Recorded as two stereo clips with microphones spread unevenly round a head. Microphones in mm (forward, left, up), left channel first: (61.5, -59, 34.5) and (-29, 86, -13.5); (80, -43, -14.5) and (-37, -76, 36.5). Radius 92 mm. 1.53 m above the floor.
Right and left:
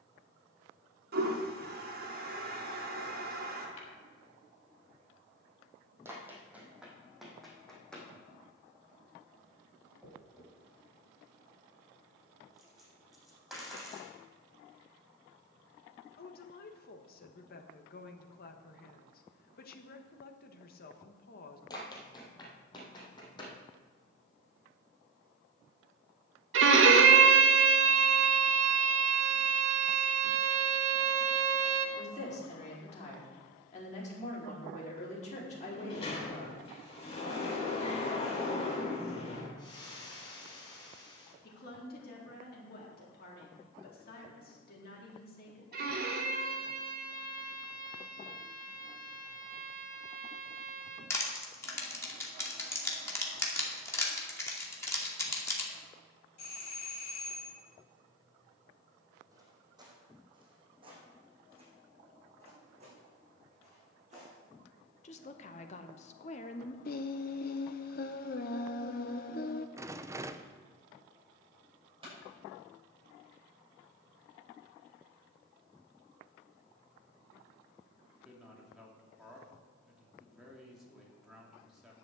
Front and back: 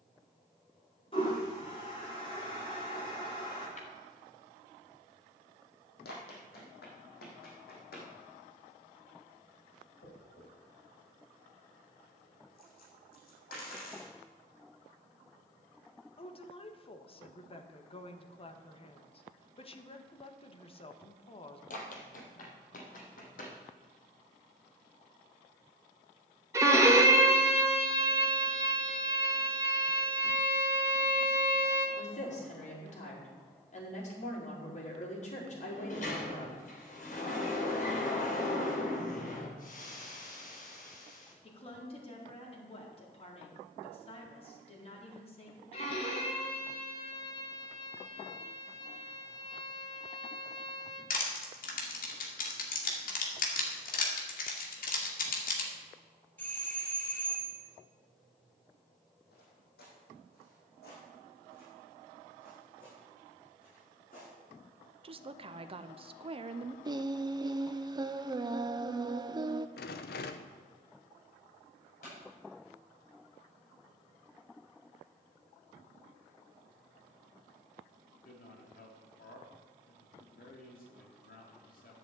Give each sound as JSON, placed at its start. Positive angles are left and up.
{"t": 1.1, "sound": "a toilet flushing", "azimuth_deg": 85, "distance_m": 2.5}
{"t": 3.8, "sound": "tapping", "azimuth_deg": -15, "distance_m": 3.0}
{"t": 6.0, "sound": "running footsteps", "azimuth_deg": 40, "distance_m": 3.0}
{"t": 10.0, "sound": "a dropped coin", "azimuth_deg": 30, "distance_m": 7.0}
{"t": 16.2, "sound": "a woman speaking", "azimuth_deg": -35, "distance_m": 1.4}
{"t": 21.7, "sound": "running footsteps", "azimuth_deg": -5, "distance_m": 3.0}
{"t": 26.5, "sound": "a violin", "azimuth_deg": 145, "distance_m": 1.0}
{"t": 32.0, "sound": "a woman speaking", "azimuth_deg": -5, "distance_m": 5.0}
{"t": 35.6, "sound": "a sliding door", "azimuth_deg": -5, "distance_m": 3.5}
{"t": 39.6, "sound": "frying", "azimuth_deg": -5, "distance_m": 3.0}
{"t": 41.4, "sound": "a woman speaking", "azimuth_deg": -25, "distance_m": 4.0}
{"t": 45.7, "sound": "a violin", "azimuth_deg": 85, "distance_m": 1.8}
{"t": 51.1, "sound": "crushing", "azimuth_deg": 10, "distance_m": 2.5}
{"t": 56.4, "sound": "a doorbell", "azimuth_deg": -55, "distance_m": 3.0}
{"t": 59.3, "sound": "footsteps", "azimuth_deg": 45, "distance_m": 3.5}
{"t": 65.0, "sound": "a woman speaking", "azimuth_deg": -115, "distance_m": 0.7}
{"t": 66.8, "sound": "singing", "azimuth_deg": -105, "distance_m": 0.7}
{"t": 69.8, "sound": "a rattle", "azimuth_deg": 40, "distance_m": 0.6}
{"t": 72.0, "sound": "a pop", "azimuth_deg": 60, "distance_m": 7.0}
{"t": 78.2, "sound": "a man speaking", "azimuth_deg": 30, "distance_m": 3.0}